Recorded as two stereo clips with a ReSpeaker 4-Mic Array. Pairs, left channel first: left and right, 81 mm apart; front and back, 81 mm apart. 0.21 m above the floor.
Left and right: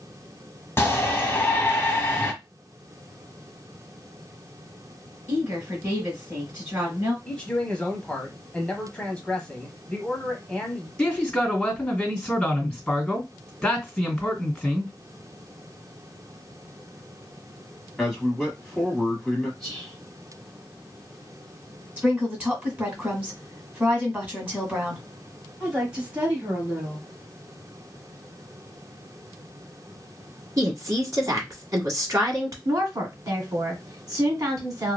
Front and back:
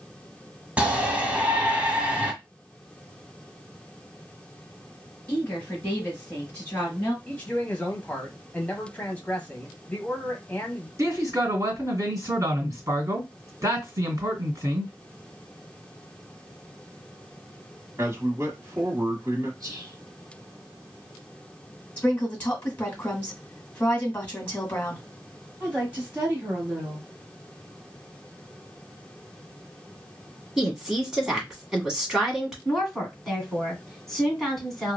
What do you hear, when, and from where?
0.8 s a shout: 125° left, 1.1 m
5.3 s a woman speaking: 55° right, 1.2 m
7.2 s a man speaking: 35° left, 1.0 m
11.0 s a man speaking: 170° left, 2.0 m
18.0 s a man speaking: straight behind, 1.2 m
19.6 s whispering: 175° left, 1.3 m
22.0 s a woman speaking: 45° right, 1.5 m
25.6 s a woman speaking: 145° right, 1.5 m
30.6 s a woman speaking: 100° right, 1.3 m
32.6 s a woman speaking: 85° right, 1.7 m